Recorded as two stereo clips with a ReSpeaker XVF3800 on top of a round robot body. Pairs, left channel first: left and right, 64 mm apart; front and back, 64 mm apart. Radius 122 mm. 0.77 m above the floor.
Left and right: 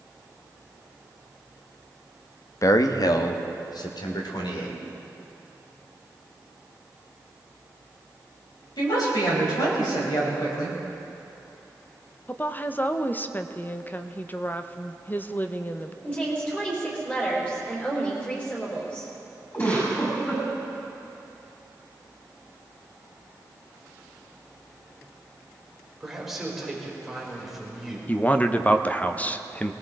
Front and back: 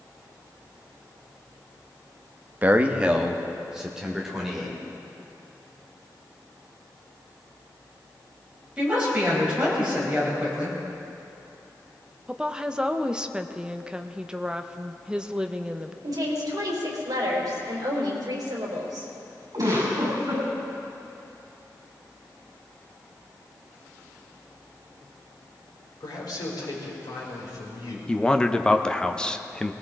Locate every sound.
2.6 s a man speaking: 120° left, 0.9 m; by 4.8 s 95° left, 3.5 m
8.8 s a woman speaking: 110° left, 4.5 m
12.3 s a woman speaking: 115° left, 0.9 m
16.0 s a woman speaking: 160° left, 3.5 m
19.5 s a giggle: 150° left, 6.5 m
26.0 s a man speaking: 5° right, 4.5 m
28.1 s a man speaking: 65° left, 1.0 m